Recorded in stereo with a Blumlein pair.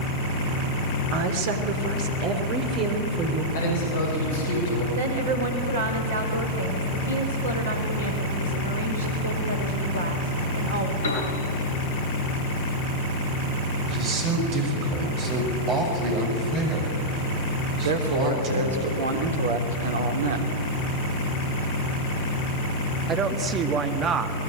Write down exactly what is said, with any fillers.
I sacrifice every feeling for you. I didn't suppose it was suitable. Then everyone put on its outdoor things. The phoenix floated on the communities, arranged to hold letters and flags. Oh. It is so difficult, so awfully unfair. Therefore, it turns to one intellect and all men. I don't see why not.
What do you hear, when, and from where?
1.1 s a woman speaking: 50° right, 3 m; by 3.4 s 30° right, 4.5 m
3.5 s a man speaking: 50° left, 8 m
5.0 s a woman speaking: 65° right, 5.5 m
11.0 s a piano: 60° left, 8 m
13.9 s a man speaking: 40° right, 6 m
17.8 s a man speaking: 60° right, 3 m
23.1 s a woman speaking: 30° right, 1.8 m